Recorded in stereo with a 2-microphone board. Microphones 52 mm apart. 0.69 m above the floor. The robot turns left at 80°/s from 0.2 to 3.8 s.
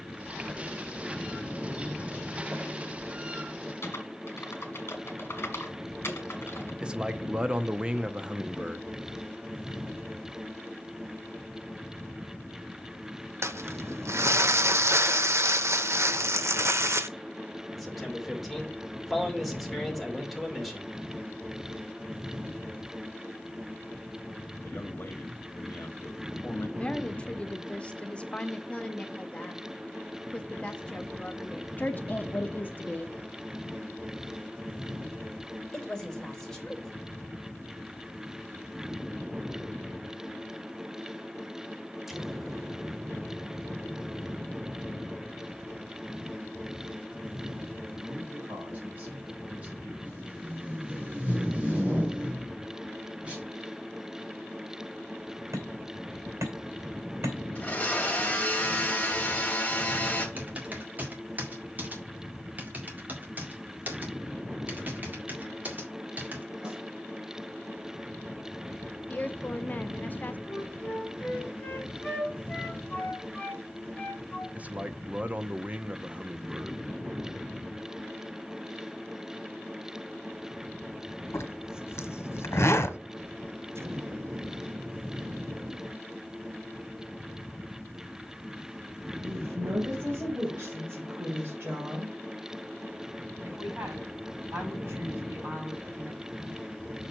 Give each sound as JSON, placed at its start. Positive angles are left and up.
{"t": 3.8, "sound": "typing on a keyboard", "side_deg": 50, "distance_m": 2.0}
{"t": 6.8, "sound": "a man speaking", "side_deg": -20, "distance_m": 0.6}
{"t": 13.4, "sound": "crumpling", "side_deg": -65, "distance_m": 0.7}
{"t": 17.7, "sound": "a man speaking", "side_deg": 0, "distance_m": 2.5}
{"t": 24.6, "sound": "a man speaking", "side_deg": 45, "distance_m": 1.1}
{"t": 26.8, "sound": "a woman speaking", "side_deg": 25, "distance_m": 0.9}
{"t": 28.7, "sound": "a woman speaking", "side_deg": 20, "distance_m": 0.7}
{"t": 31.8, "sound": "a woman speaking", "side_deg": 30, "distance_m": 0.6}
{"t": 35.7, "sound": "a woman speaking", "side_deg": 10, "distance_m": 3.0}
{"t": 42.1, "sound": "an explosion", "side_deg": -5, "distance_m": 1.2}
{"t": 48.0, "sound": "a man speaking", "side_deg": -40, "distance_m": 4.5}
{"t": 50.0, "sound": "tape being pulled", "side_deg": -25, "distance_m": 2.5}
{"t": 55.5, "sound": "hammering", "side_deg": -75, "distance_m": 2.5}
{"t": 57.5, "sound": "a blender", "side_deg": 25, "distance_m": 2.0}
{"t": 60.4, "sound": "typing on a keyboard", "side_deg": -40, "distance_m": 1.9}
{"t": 66.6, "sound": "a snare drum", "side_deg": -25, "distance_m": 4.0}
{"t": 69.1, "sound": "a woman speaking", "side_deg": 35, "distance_m": 0.6}
{"t": 70.5, "sound": "a flute", "side_deg": 25, "distance_m": 2.5}
{"t": 74.5, "sound": "a man speaking", "side_deg": -30, "distance_m": 0.7}
{"t": 81.3, "sound": "a zipper", "side_deg": 65, "distance_m": 1.0}
{"t": 83.8, "sound": "an explosion", "side_deg": -70, "distance_m": 1.5}
{"t": 89.2, "sound": "a woman speaking", "side_deg": -45, "distance_m": 3.0}
{"t": 93.4, "sound": "a woman speaking", "side_deg": -55, "distance_m": 5.0}